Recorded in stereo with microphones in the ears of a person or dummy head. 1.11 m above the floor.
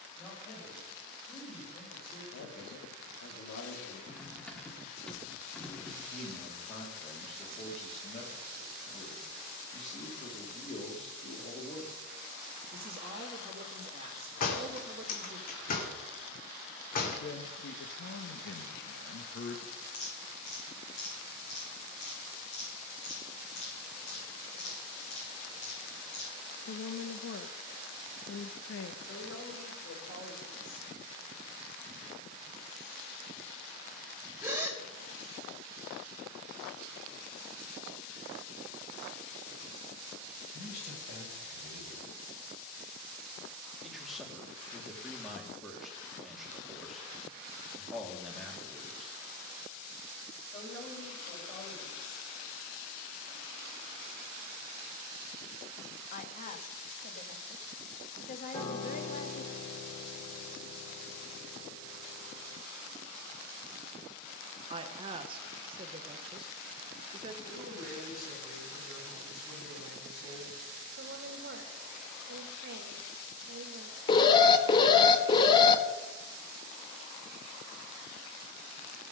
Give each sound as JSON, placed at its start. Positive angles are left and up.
{"t": 0.2, "sound": "a man speaking", "side_deg": 40, "distance_m": 4.0}
{"t": 2.3, "sound": "a man speaking", "side_deg": 85, "distance_m": 2.5}
{"t": 4.1, "sound": "cutlery clinking", "side_deg": 15, "distance_m": 1.2}
{"t": 6.1, "sound": "a man speaking", "side_deg": 45, "distance_m": 3.0}
{"t": 12.7, "sound": "a man speaking", "side_deg": -35, "distance_m": 2.5}
{"t": 14.4, "sound": "a door slam", "side_deg": 55, "distance_m": 1.8}
{"t": 17.2, "sound": "a man speaking", "side_deg": 65, "distance_m": 1.3}
{"t": 19.9, "sound": "dripping", "side_deg": 45, "distance_m": 7.0}
{"t": 26.6, "sound": "a woman speaking", "side_deg": 75, "distance_m": 0.8}
{"t": 29.0, "sound": "a woman speaking", "side_deg": 80, "distance_m": 4.5}
{"t": 34.4, "sound": "a gasp", "side_deg": -5, "distance_m": 1.9}
{"t": 40.5, "sound": "a man speaking", "side_deg": 60, "distance_m": 6.0}
{"t": 43.8, "sound": "a man speaking", "side_deg": -5, "distance_m": 2.5}
{"t": 50.5, "sound": "a woman speaking", "side_deg": 45, "distance_m": 5.5}
{"t": 56.1, "sound": "a woman speaking", "side_deg": 60, "distance_m": 1.4}
{"t": 58.5, "sound": "a piano", "side_deg": 25, "distance_m": 3.0}
{"t": 64.7, "sound": "a woman speaking", "side_deg": -30, "distance_m": 1.0}
{"t": 67.4, "sound": "a man speaking", "side_deg": 60, "distance_m": 6.5}
{"t": 71.0, "sound": "a woman speaking", "side_deg": -55, "distance_m": 1.4}
{"t": 74.1, "sound": "an alarm", "side_deg": 25, "distance_m": 0.9}